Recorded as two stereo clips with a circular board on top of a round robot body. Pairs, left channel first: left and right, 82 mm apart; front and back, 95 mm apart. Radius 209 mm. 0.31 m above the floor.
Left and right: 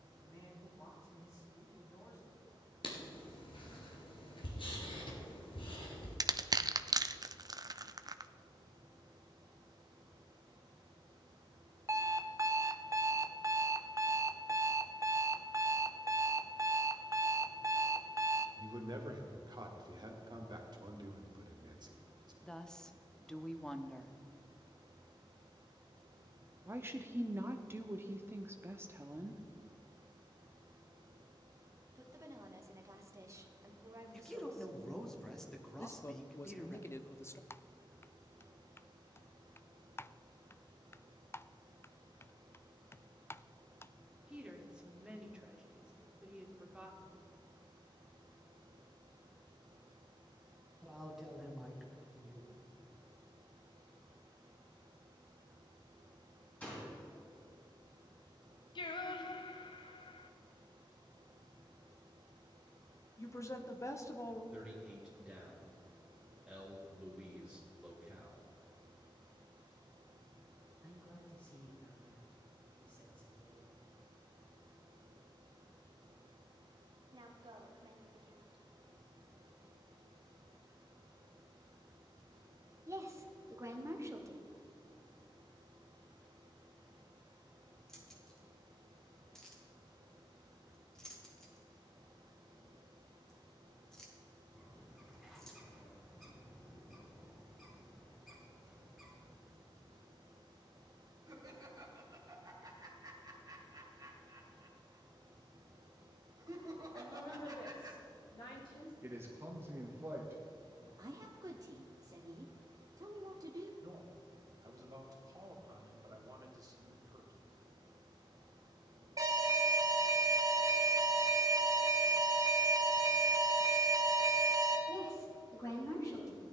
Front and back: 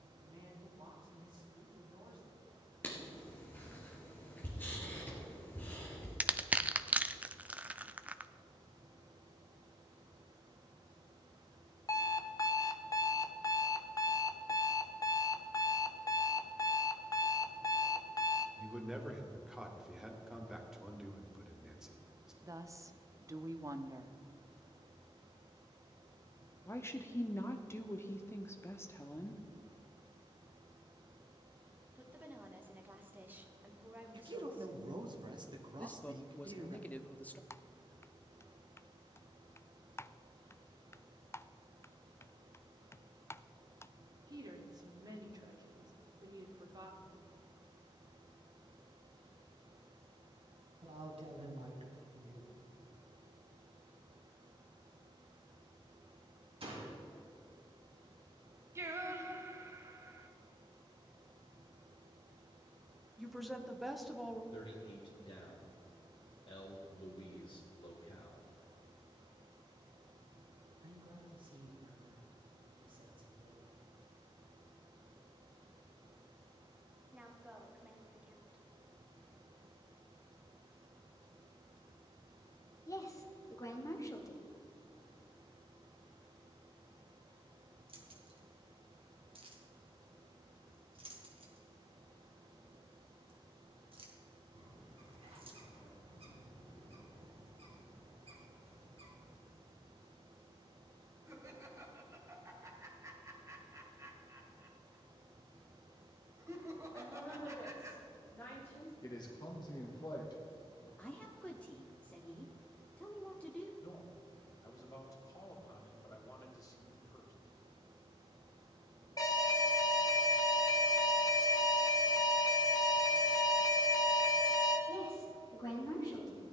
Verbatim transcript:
You would never have been caught if you hadn't gone back to undo it, put in Nancy. Thus do we wonder. Why should he not do what he thinks best, Helen? Put the bananas in a glass dish and pour out the sauce. If you don't know Rosebreast, the grosbeak was a negative of the story. Peter had seen many tragedies, but he had forgotten them. Well, I'll tell him I corrected you. You present the best of all. thirty-eight down. L. Louise locale. I'm glad to see you come back, he said simply. Now go, commanded Peter. Yes, the Grand Marshal did. It is clumsy in flight. I have good teeth, said he. Tell me what to do. No, I was about to call upon him, but I wanted to see you first. Yes, the Grand Marshal did.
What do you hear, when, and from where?
0.2 s a man speaking: 140° left, 3 m
2.8 s writing: 70° left, 2 m
6.2 s crushing: 110° right, 0.7 m
11.9 s an alarm clock: 45° right, 0.9 m
18.6 s a man speaking: 95° right, 2 m
22.4 s a woman speaking: 165° left, 1.0 m
26.7 s a woman speaking: 45° right, 1.0 m
31.9 s a woman speaking: 120° right, 1.8 m
34.1 s a man speaking: 170° left, 1.5 m
35.8 s a man speaking: 65° left, 0.9 m
37.5 s typing on a keyboard: 45° left, 0.5 m
44.3 s a woman speaking: 165° right, 1.9 m
50.8 s a man speaking: straight behind, 3.5 m
56.6 s a door slam: 160° left, 3.5 m
58.8 s singing: 115° left, 0.6 m
63.2 s a woman speaking: 90° left, 1.4 m
64.5 s a man speaking: 5° right, 2 m
70.8 s a man speaking: 160° left, 2 m
77.1 s a woman speaking: 100° right, 2 m
82.9 s a woman speaking: 45° right, 1.8 m
87.9 s keys jangling: 175° left, 2 m
94.5 s a bird: 175° left, 3.5 m
101.3 s laughter: 125° right, 2 m
106.9 s a woman speaking: 65° left, 2.5 m
109.0 s a man speaking: 35° right, 2.5 m
111.0 s a woman speaking: 75° right, 1.3 m
113.8 s a man speaking: 50° right, 2.5 m
119.2 s an alarm: 50° right, 1.6 m
124.9 s a woman speaking: 45° left, 4 m